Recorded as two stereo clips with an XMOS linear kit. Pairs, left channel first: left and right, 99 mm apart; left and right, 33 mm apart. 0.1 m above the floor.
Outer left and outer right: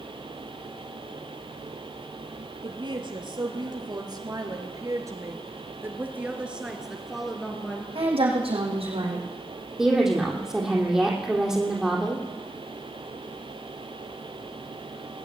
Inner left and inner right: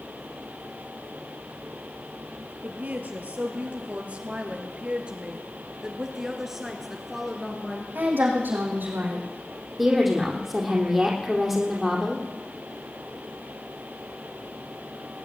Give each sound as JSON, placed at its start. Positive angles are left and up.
{"t": 2.6, "sound": "a woman speaking", "side_deg": -55, "distance_m": 3.0}
{"t": 8.0, "sound": "a woman speaking", "side_deg": -75, "distance_m": 5.5}
{"t": 9.8, "sound": "a woman speaking", "side_deg": -5, "distance_m": 3.0}